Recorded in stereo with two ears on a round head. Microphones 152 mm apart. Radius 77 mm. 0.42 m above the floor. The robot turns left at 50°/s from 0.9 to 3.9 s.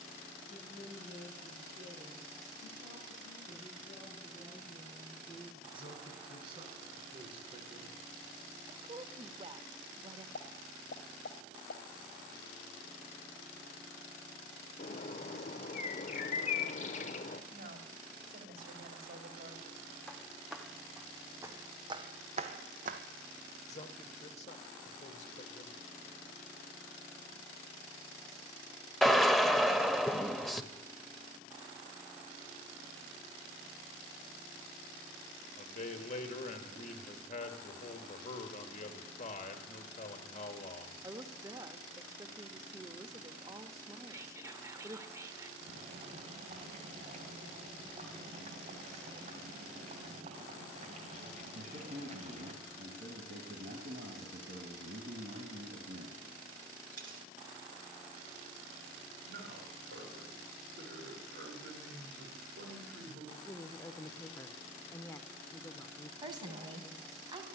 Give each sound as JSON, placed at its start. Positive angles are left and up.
{"t": 0.5, "sound": "a woman speaking", "azimuth_deg": -15, "distance_m": 8.0}
{"t": 5.7, "sound": "a man speaking", "side_deg": -35, "distance_m": 4.0}
{"t": 8.7, "sound": "a woman speaking", "side_deg": -30, "distance_m": 0.9}
{"t": 10.3, "sound": "a pop", "side_deg": 65, "distance_m": 1.2}
{"t": 14.8, "sound": "a bird", "side_deg": 45, "distance_m": 0.7}
{"t": 17.5, "sound": "a woman speaking", "side_deg": -60, "distance_m": 2.5}
{"t": 20.1, "sound": "footsteps", "side_deg": 5, "distance_m": 1.7}
{"t": 23.7, "sound": "a man speaking", "side_deg": 40, "distance_m": 1.2}
{"t": 29.0, "sound": "a drill", "side_deg": 0, "distance_m": 0.6}
{"t": 35.6, "sound": "a man speaking", "side_deg": 45, "distance_m": 1.4}
{"t": 41.0, "sound": "a woman speaking", "side_deg": -20, "distance_m": 0.9}
{"t": 44.1, "sound": "whispering", "side_deg": -15, "distance_m": 1.0}
{"t": 45.6, "sound": "boiling", "side_deg": -45, "distance_m": 2.0}
{"t": 51.5, "sound": "a man speaking", "side_deg": -55, "distance_m": 2.5}
{"t": 56.9, "sound": "a dropped coin", "side_deg": -60, "distance_m": 2.0}
{"t": 59.2, "sound": "a man speaking", "side_deg": -65, "distance_m": 5.5}
{"t": 63.5, "sound": "a woman speaking", "side_deg": 15, "distance_m": 0.7}
{"t": 66.2, "sound": "a woman speaking", "side_deg": -30, "distance_m": 3.0}